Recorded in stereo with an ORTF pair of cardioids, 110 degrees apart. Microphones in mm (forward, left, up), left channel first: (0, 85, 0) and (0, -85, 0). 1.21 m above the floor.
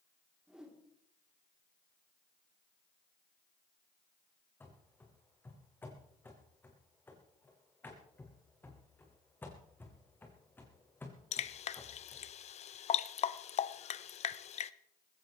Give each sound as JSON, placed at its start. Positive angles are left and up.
{"t": 0.5, "sound": "a whoosh", "azimuth_deg": -5, "distance_m": 3.5}
{"t": 4.6, "sound": "running footsteps", "azimuth_deg": 15, "distance_m": 4.5}
{"t": 11.3, "sound": "dripping", "azimuth_deg": 40, "distance_m": 0.7}